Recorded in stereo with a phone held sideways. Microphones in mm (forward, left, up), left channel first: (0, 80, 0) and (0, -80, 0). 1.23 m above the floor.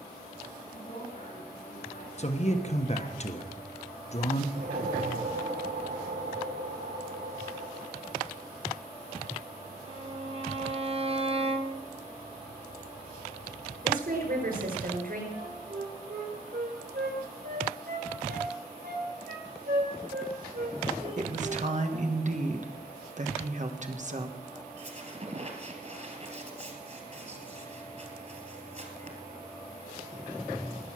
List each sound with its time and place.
0.7 s a woman speaking: 70° left (ahead or behind), 8 m; by 3.2 s 85° left, 7 m
2.2 s a man speaking: 45° left (ahead or behind), 1.1 m
4.5 s a whoosh: 80° right, 2 m
9.9 s a violin: 40° right (ahead or behind), 0.8 m
13.8 s a woman speaking: 70° right (ahead or behind), 4.5 m
15.3 s a flute: 70° right (ahead or behind), 2.5 m
21.2 s a woman speaking: 50° right (ahead or behind), 1.4 m
24.8 s a squeak: 45° right (ahead or behind), 2.5 m